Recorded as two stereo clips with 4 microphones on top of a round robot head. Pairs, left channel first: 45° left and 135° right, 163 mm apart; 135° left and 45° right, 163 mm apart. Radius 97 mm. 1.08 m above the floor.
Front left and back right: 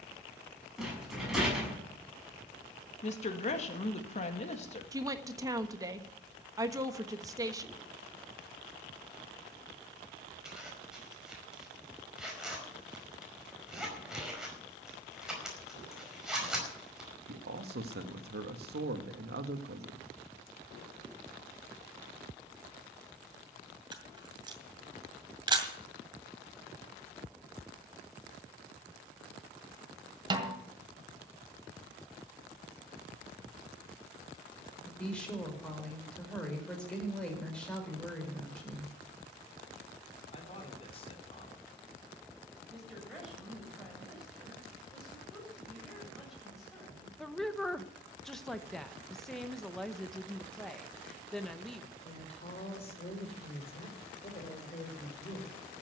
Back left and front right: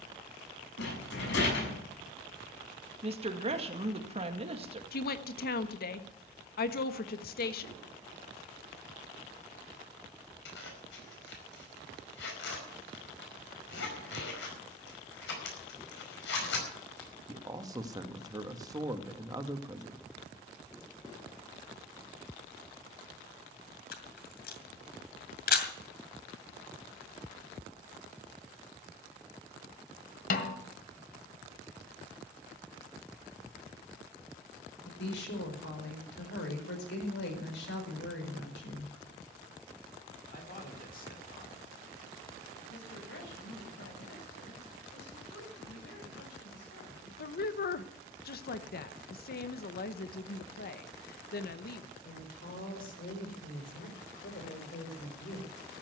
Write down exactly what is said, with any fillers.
Mister Gresham, the Prime Minister. She went to town today. I drove her to the station. He also sent with her a sword and other presents. Be sure, Polly, to hurry, for it's getting late and I shall be worried about you. I thought of this, said Polly. Mister Gresham, the river, just like that, the same as Eliza did in the play. Then I leave. And Paul slowly begins, what I have heard from you.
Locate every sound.
0.8 s a rattle: 140° left, 6.5 m
3.0 s a woman speaking: 5° left, 2 m
4.9 s a woman speaking: 160° left, 1.3 m
10.4 s a zipper: 140° left, 5 m
17.3 s a man speaking: 115° right, 1.5 m
23.9 s a camera shutter: 165° left, 2.5 m
30.3 s a snare drum: 165° left, 1.6 m
34.9 s a woman speaking: 130° left, 5 m
40.3 s a man speaking: 100° left, 4 m
42.7 s a woman speaking: 140° left, 7 m
47.2 s a woman speaking: 135° left, 1.1 m
52.0 s a woman speaking: 100° left, 4 m